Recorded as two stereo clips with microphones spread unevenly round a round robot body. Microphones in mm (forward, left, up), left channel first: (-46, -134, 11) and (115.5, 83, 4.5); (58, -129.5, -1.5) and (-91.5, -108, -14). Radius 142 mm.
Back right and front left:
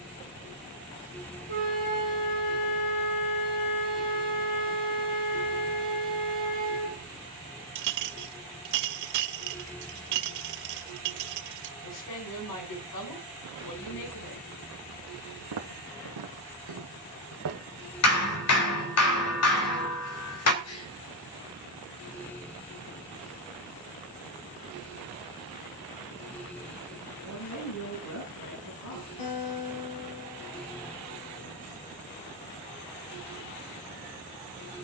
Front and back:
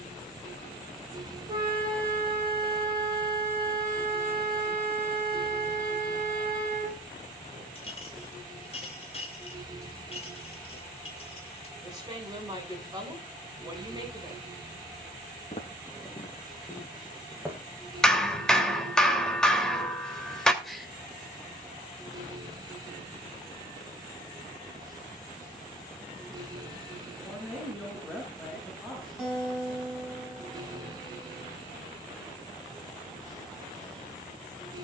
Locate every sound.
1.5 s a flute: 115° right, 9.5 m
7.8 s a clink: 60° left, 0.5 m
11.8 s a woman speaking: 125° right, 8 m
15.5 s footsteps: 50° left, 2 m; by 17.6 s 90° left, 1.4 m
18.0 s hammering: 95° right, 2.5 m
20.6 s a gasp: 95° right, 2.5 m
27.2 s a woman speaking: 100° right, 8 m
29.2 s a guitar: 105° right, 7.5 m